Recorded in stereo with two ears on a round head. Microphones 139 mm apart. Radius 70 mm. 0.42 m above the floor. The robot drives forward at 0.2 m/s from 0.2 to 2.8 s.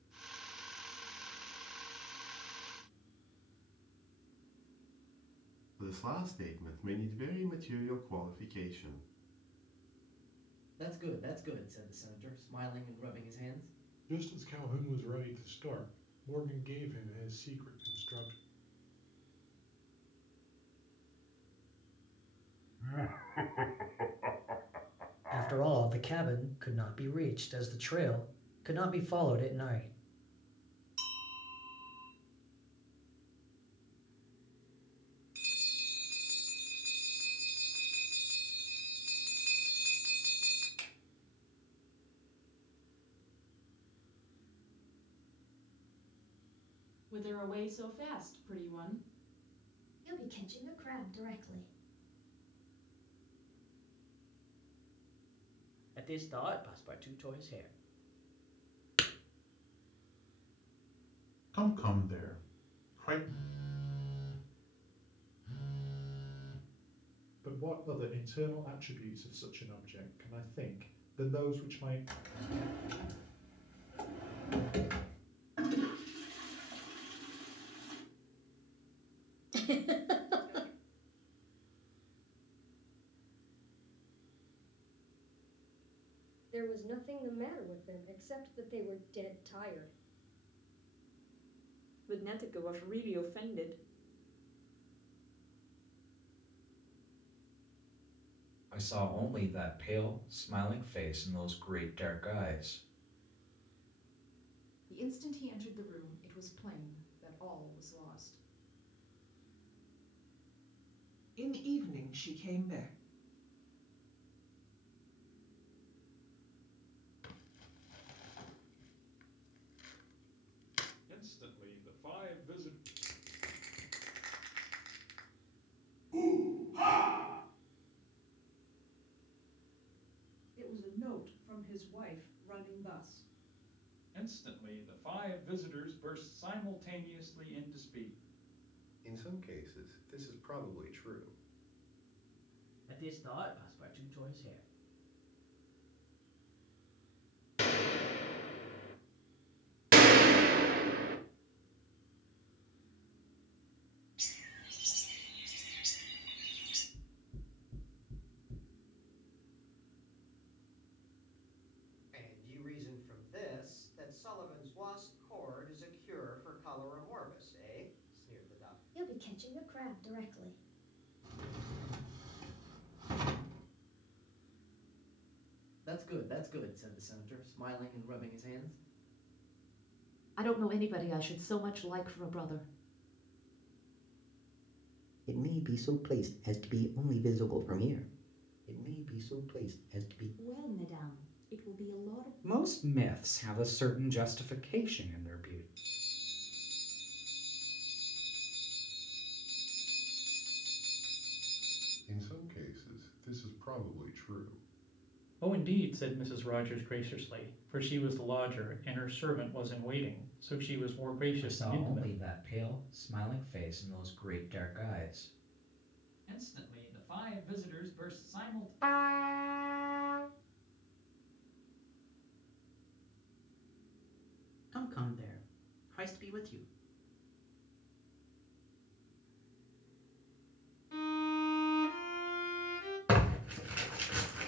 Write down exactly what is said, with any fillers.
This last statement may need very material qualification. That's good, that's good, said the senator, smiling and rubbing his hands. Just as Calhoun was ready to start, Morgan gave him his secret instructions. After all, the cabin could not be reached, as the trail could not be followed at night. Whither away so fast, pretty one? You'll be catching a crab directly. At this thought, Passepartout tore his hair. Come, come there. Quite. But what other internal attributes of such an object can I think than those which might... There was nothing the matter with them except that they were dead tired. But Netteke was really offended. I saw only that pale, smiling face and those great dark eyes. The instant he entered the room, it was plain that all was lost. In the evening she came back. Instantly, the five visitors... It was a note from his wife running thus. Instantly, the five visitors burst simultaneously into speech. In some cases, this is probably true. At this thought, Passepartout tore his hair. And you reason from this that Sullivan's wasp cord is a cure for cholera morbus, eh? Sneered the doctor. You'll be catching a crab directly. That's good, that's good, said the senator, smiling and rubbing his hands. I don't know anybody I should so much like for a brother. It may be so placed as to be only visible from here. It may be so placed as to be... Well, madame, it will be a lot of... Most myths have a certain justification in their beauty. In some cases, this is probably true. Oh, indeed, said Missus Rogers graciously, for she was the lodger, and her servant was in waiting, so she was more gracious than intimate. I saw only that pale, smiling face and those great dark eyes. Instantly, the five visitors burst simultaneously. Come, come there. Christ be with you.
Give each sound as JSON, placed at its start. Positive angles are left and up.
{"t": 5.8, "sound": "a man speaking", "side_deg": -30, "distance_m": 3.0}
{"t": 10.8, "sound": "a man speaking", "side_deg": -30, "distance_m": 1.7}
{"t": 14.1, "sound": "a man speaking", "side_deg": -20, "distance_m": 1.2}
{"t": 17.8, "sound": "a bell", "side_deg": 40, "distance_m": 0.9}
{"t": 22.8, "sound": "laughter", "side_deg": 5, "distance_m": 0.8}
{"t": 25.3, "sound": "a man speaking", "side_deg": 0, "distance_m": 0.8}
{"t": 31.0, "sound": "a bell", "side_deg": -30, "distance_m": 1.9}
{"t": 35.4, "sound": "a bell", "side_deg": -15, "distance_m": 1.0}
{"t": 40.8, "sound": "a finger snap", "side_deg": -50, "distance_m": 3.0}
{"t": 47.1, "sound": "a woman speaking", "side_deg": -45, "distance_m": 2.5}
{"t": 50.0, "sound": "a woman speaking", "side_deg": -50, "distance_m": 3.0}
{"t": 56.0, "sound": "a man speaking", "side_deg": -5, "distance_m": 0.8}
{"t": 59.0, "sound": "tapping", "side_deg": 5, "distance_m": 0.6}
{"t": 61.5, "sound": "a man speaking", "side_deg": 25, "distance_m": 1.4}
{"t": 63.3, "sound": "a phone buzzing", "side_deg": 35, "distance_m": 1.1}
{"t": 67.4, "sound": "a man speaking", "side_deg": -15, "distance_m": 1.3}
{"t": 72.1, "sound": "a drawer", "side_deg": -10, "distance_m": 1.4}
{"t": 75.6, "sound": "a toilet flushing", "side_deg": -30, "distance_m": 2.5}
{"t": 79.5, "sound": "a giggle", "side_deg": -25, "distance_m": 0.7}
{"t": 86.5, "sound": "a woman speaking", "side_deg": -35, "distance_m": 1.1}
{"t": 92.1, "sound": "a woman speaking", "side_deg": -15, "distance_m": 0.8}
{"t": 98.7, "sound": "a man speaking", "side_deg": -10, "distance_m": 1.7}
{"t": 104.9, "sound": "a woman speaking", "side_deg": 25, "distance_m": 1.6}
{"t": 111.4, "sound": "a woman speaking", "side_deg": -20, "distance_m": 2.5}
{"t": 117.2, "sound": "crumpling", "side_deg": 55, "distance_m": 0.6}
{"t": 121.1, "sound": "a man speaking", "side_deg": -35, "distance_m": 1.1}
{"t": 122.8, "sound": "crushing", "side_deg": -30, "distance_m": 0.9}
{"t": 126.1, "sound": "a shout", "side_deg": -15, "distance_m": 2.5}
{"t": 130.6, "sound": "a woman speaking", "side_deg": -40, "distance_m": 3.0}
{"t": 134.1, "sound": "a man speaking", "side_deg": -45, "distance_m": 2.5}
{"t": 139.0, "sound": "a man speaking", "side_deg": -5, "distance_m": 1.5}
{"t": 142.9, "sound": "a man speaking", "side_deg": -20, "distance_m": 1.8}
{"t": 147.6, "sound": "a gunshot", "side_deg": 40, "distance_m": 0.5}
{"t": 149.9, "sound": "a gunshot", "side_deg": -60, "distance_m": 0.8}
{"t": 154.2, "sound": "a bird", "side_deg": -30, "distance_m": 3.0}
{"t": 156.9, "sound": "knocking", "side_deg": -65, "distance_m": 2.0}
{"t": 162.1, "sound": "a man speaking", "side_deg": 5, "distance_m": 1.7}
{"t": 168.9, "sound": "a woman speaking", "side_deg": -40, "distance_m": 2.5}
{"t": 171.2, "sound": "a drawer", "side_deg": -25, "distance_m": 0.6}
{"t": 175.8, "sound": "a man speaking", "side_deg": -25, "distance_m": 1.6}
{"t": 180.4, "sound": "a woman speaking", "side_deg": 10, "distance_m": 0.9}
{"t": 185.3, "sound": "a man speaking", "side_deg": -20, "distance_m": 0.7}
{"t": 188.7, "sound": "a man speaking", "side_deg": -40, "distance_m": 1.4}
{"t": 190.4, "sound": "a woman speaking", "side_deg": 20, "distance_m": 1.1}
{"t": 192.4, "sound": "a man speaking", "side_deg": -15, "distance_m": 1.0}
{"t": 195.8, "sound": "a bell", "side_deg": -30, "distance_m": 2.5}
{"t": 202.1, "sound": "a man speaking", "side_deg": -30, "distance_m": 1.7}
{"t": 205.4, "sound": "a man speaking", "side_deg": 10, "distance_m": 1.3}
{"t": 211.4, "sound": "a man speaking", "side_deg": -10, "distance_m": 1.7}
{"t": 216.3, "sound": "a man speaking", "side_deg": -55, "distance_m": 2.5}
{"t": 218.8, "sound": "a trumpet", "side_deg": 0, "distance_m": 1.0}
{"t": 224.7, "sound": "a man speaking", "side_deg": 5, "distance_m": 1.3}
{"t": 230.9, "sound": "a violin", "side_deg": 20, "distance_m": 1.3}
{"t": 233.1, "sound": "tearing paper", "side_deg": -10, "distance_m": 1.2}